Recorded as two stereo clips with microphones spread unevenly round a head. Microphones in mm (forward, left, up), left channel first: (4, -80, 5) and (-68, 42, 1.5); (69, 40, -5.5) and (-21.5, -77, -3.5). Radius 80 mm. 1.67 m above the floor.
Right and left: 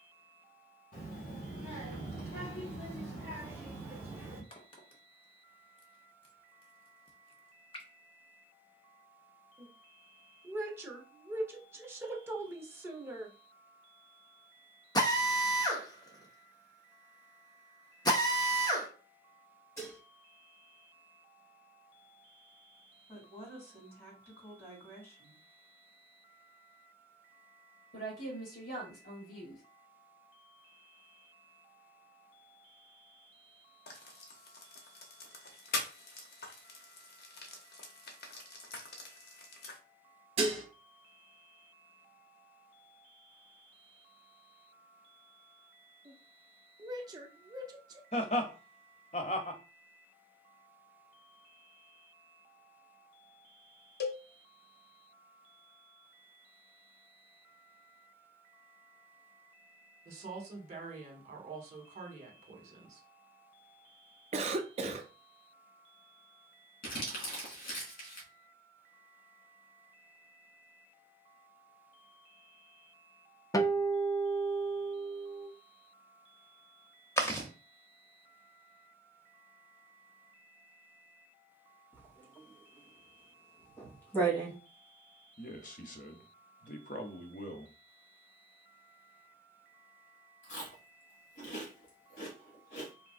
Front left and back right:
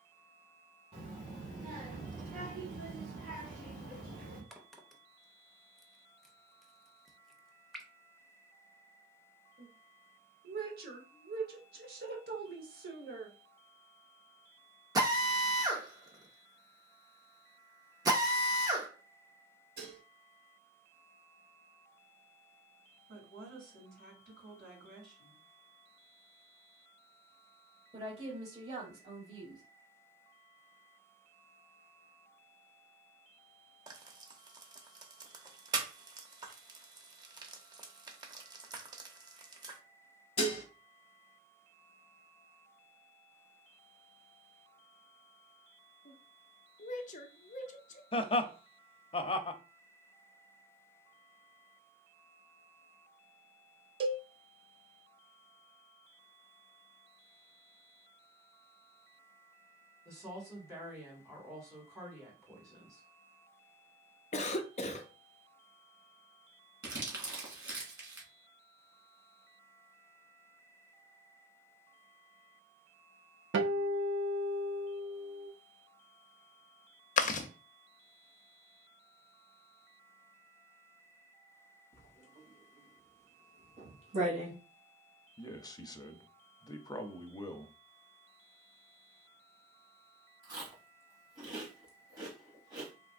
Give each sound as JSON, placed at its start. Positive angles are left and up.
{"t": 0.9, "sound": "a child speaking", "azimuth_deg": -80, "distance_m": 1.9}
{"t": 4.5, "sound": "a crack", "azimuth_deg": -40, "distance_m": 0.6}
{"t": 9.6, "sound": "a woman speaking", "azimuth_deg": -165, "distance_m": 1.1}
{"t": 14.9, "sound": "a drill", "azimuth_deg": -90, "distance_m": 0.8}
{"t": 19.8, "sound": "dishes clattering", "azimuth_deg": -130, "distance_m": 2.5}
{"t": 23.1, "sound": "a woman speaking", "azimuth_deg": -125, "distance_m": 2.5}
{"t": 27.9, "sound": "a woman speaking", "azimuth_deg": -75, "distance_m": 2.5}
{"t": 33.9, "sound": "frying", "azimuth_deg": -65, "distance_m": 0.8}
{"t": 40.4, "sound": "dishes clattering", "azimuth_deg": 90, "distance_m": 1.0}
{"t": 46.0, "sound": "a woman speaking", "azimuth_deg": 60, "distance_m": 0.5}
{"t": 48.1, "sound": "laughter", "azimuth_deg": -5, "distance_m": 0.5}
{"t": 54.0, "sound": "a cowbell", "azimuth_deg": -70, "distance_m": 0.5}
{"t": 60.0, "sound": "a woman speaking", "azimuth_deg": 160, "distance_m": 1.5}
{"t": 64.3, "sound": "a cough", "azimuth_deg": 85, "distance_m": 0.5}
{"t": 66.8, "sound": "crumpling", "azimuth_deg": -65, "distance_m": 1.6}
{"t": 73.5, "sound": "a guitar", "azimuth_deg": -130, "distance_m": 0.5}
{"t": 77.2, "sound": "chewing", "azimuth_deg": 15, "distance_m": 0.5}
{"t": 81.9, "sound": "writing", "azimuth_deg": -125, "distance_m": 1.2}
{"t": 85.4, "sound": "a man speaking", "azimuth_deg": -15, "distance_m": 0.6}
{"t": 90.4, "sound": "chewing", "azimuth_deg": -70, "distance_m": 1.5}